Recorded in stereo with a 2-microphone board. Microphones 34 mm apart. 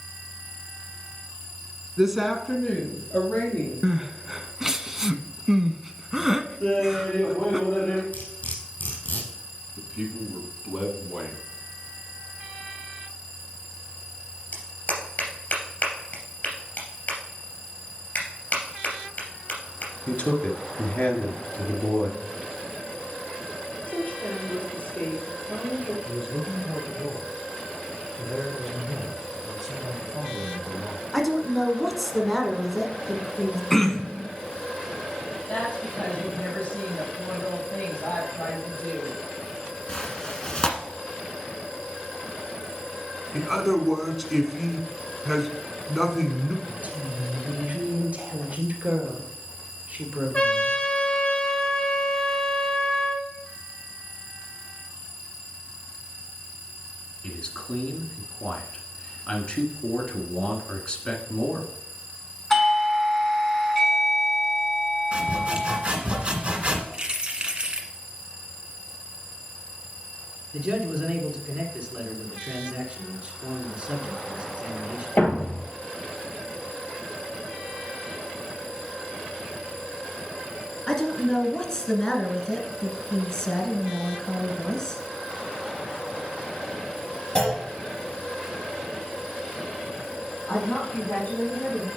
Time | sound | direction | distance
2.0 | a woman speaking | 20° right (ahead or behind) | 1.1 m
3.8 | crying | 15° right (ahead or behind) | 0.5 m
6.6 | laughter | 35° left (ahead or behind) | 1.6 m
8.1 | cutlery clinking | 65° left (ahead or behind) | 3 m
9.8 | a man speaking | 10° right (ahead or behind) | 1.5 m
14.5 | a clap | 60° left (ahead or behind) | 3 m
20.1 | a man speaking | 55° left (ahead or behind) | 1.7 m
23.9 | a woman speaking | 45° left (ahead or behind) | 4 m
26.1 | a man speaking | 5° left (ahead or behind) | 2.5 m
31.1 | a woman speaking | centre (ahead or behind) | 1.2 m
33.7 | throat clearing | 10° left (ahead or behind) | 1.2 m
35.5 | a woman speaking | 50° left (ahead or behind) | 4.5 m
39.9 | tearing paper | 30° left (ahead or behind) | 1.3 m
43.3 | a man speaking | 5° right (ahead or behind) | 1.1 m
46.6 | a woman speaking | 45° right (ahead or behind) | 2 m
50.3 | a trumpet | 40° left (ahead or behind) | 2 m
57.2 | a man speaking | 35° left (ahead or behind) | 1.4 m
62.5 | a doorbell | 10° left (ahead or behind) | 2 m
65.1 | sawing | 30° right (ahead or behind) | 1.9 m
66.9 | keys jangling | 30° right (ahead or behind) | 1.1 m
70.5 | a man speaking | 35° right (ahead or behind) | 1.6 m
75.2 | a thud | 60° left (ahead or behind) | 1.5 m
80.9 | a woman speaking | 20° left (ahead or behind) | 1.3 m
87.3 | a clunk | 25° left (ahead or behind) | 3 m
90.5 | a woman speaking | 65° left (ahead or behind) | 4.5 m